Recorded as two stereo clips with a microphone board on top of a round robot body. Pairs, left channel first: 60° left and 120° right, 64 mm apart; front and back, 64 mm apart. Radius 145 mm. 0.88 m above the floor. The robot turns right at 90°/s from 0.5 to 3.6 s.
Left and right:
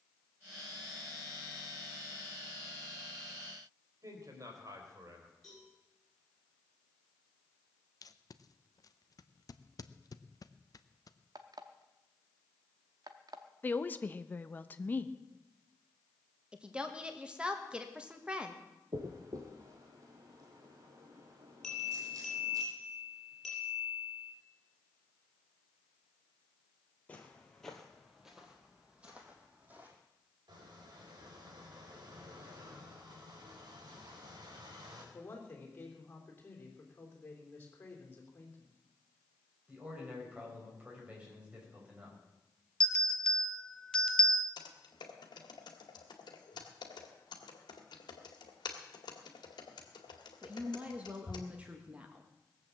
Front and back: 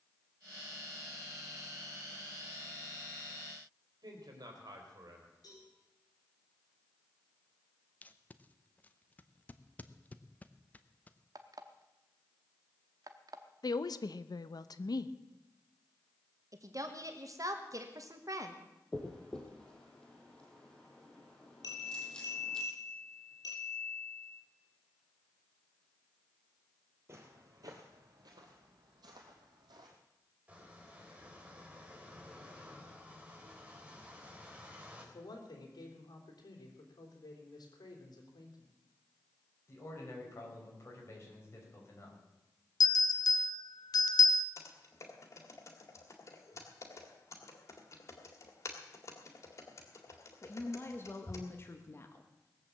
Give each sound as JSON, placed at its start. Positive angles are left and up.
{"t": 4.0, "sound": "a man speaking", "azimuth_deg": -160, "distance_m": 4.0}
{"t": 5.4, "sound": "a cowbell", "azimuth_deg": -30, "distance_m": 8.0}
{"t": 8.0, "sound": "tape being pulled", "azimuth_deg": 65, "distance_m": 1.0}
{"t": 11.3, "sound": "an alarm clock", "azimuth_deg": -145, "distance_m": 0.7}
{"t": 13.6, "sound": "a woman speaking", "azimuth_deg": -5, "distance_m": 0.9}
{"t": 16.5, "sound": "a woman speaking", "azimuth_deg": 165, "distance_m": 1.6}
{"t": 18.9, "sound": "a dropped coin", "azimuth_deg": -75, "distance_m": 3.0}
{"t": 21.6, "sound": "a bell", "azimuth_deg": -25, "distance_m": 6.5}
{"t": 27.1, "sound": "footsteps", "azimuth_deg": 130, "distance_m": 1.5}
{"t": 30.5, "sound": "a squeak", "azimuth_deg": -110, "distance_m": 4.0}
{"t": 35.1, "sound": "a man speaking", "azimuth_deg": -10, "distance_m": 3.5}
{"t": 39.7, "sound": "a man speaking", "azimuth_deg": -50, "distance_m": 5.5}
{"t": 42.8, "sound": "a bell", "azimuth_deg": -20, "distance_m": 1.0}
{"t": 44.6, "sound": "typing on a keyboard", "azimuth_deg": 50, "distance_m": 1.8}
{"t": 50.4, "sound": "a woman speaking", "azimuth_deg": -50, "distance_m": 1.4}